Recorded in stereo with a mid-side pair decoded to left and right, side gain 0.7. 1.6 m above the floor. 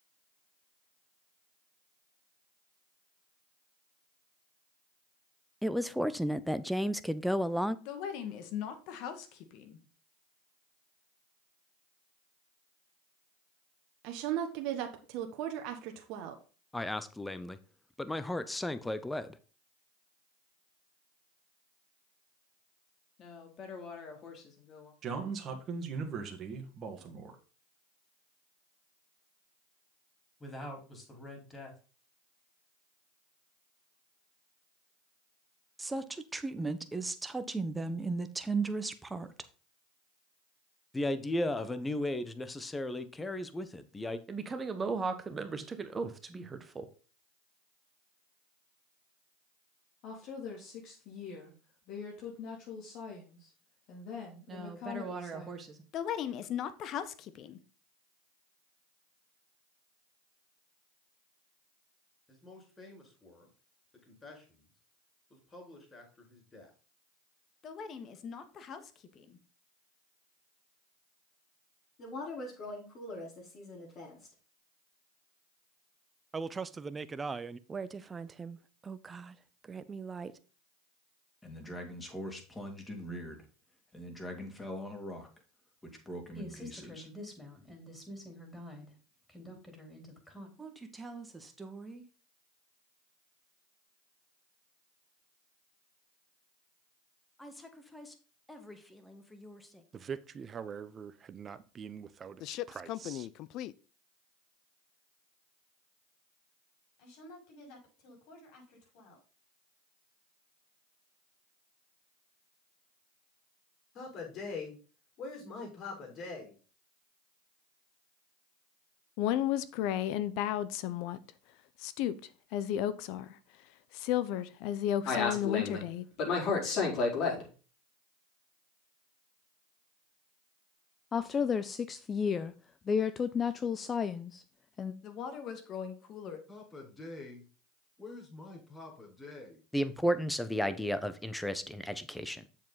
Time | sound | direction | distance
5.6 | a woman speaking | straight ahead | 0.6 m
7.8 | a woman speaking | 65° left | 1.9 m
14.0 | a woman speaking | 65° right | 1.4 m
16.7 | a man speaking | 10° left | 0.7 m
23.2 | a woman speaking | 45° left | 3 m
25.0 | a man speaking | 35° right | 1.8 m
30.4 | a man speaking | 15° left | 4.5 m
35.8 | a woman speaking | 10° right | 1.1 m
40.9 | a man speaking | 15° left | 1.1 m
44.3 | a woman speaking | 20° right | 1.3 m
50.0 | a woman speaking | 60° left | 3 m
54.5 | a woman speaking | 25° right | 1.8 m
55.9 | a woman speaking | 50° left | 1.1 m
62.3 | a man speaking | 20° left | 5.5 m
67.6 | a woman speaking | 40° left | 1.5 m
72.0 | a woman speaking | 45° left | 4 m
76.3 | a man speaking | 20° right | 0.7 m
77.7 | a woman speaking | 25° right | 0.8 m
81.4 | a man speaking | 15° left | 3 m
86.3 | a woman speaking | 10° left | 4 m
90.6 | a woman speaking | 10° right | 2 m
97.4 | a woman speaking | 10° left | 1.9 m
99.9 | a man speaking | 30° right | 0.6 m
102.4 | a man speaking | 55° left | 0.5 m
107.0 | a woman speaking | 70° left | 5.5 m
114.0 | a man speaking | 50° left | 5 m
119.2 | a woman speaking | 65° left | 0.7 m
125.0 | a man speaking | 55° left | 4.5 m
131.1 | a woman speaking | 30° left | 0.6 m
135.0 | a woman speaking | 50° left | 2.5 m
136.5 | a man speaking | 15° left | 4.5 m
139.7 | a man speaking | 5° left | 1.0 m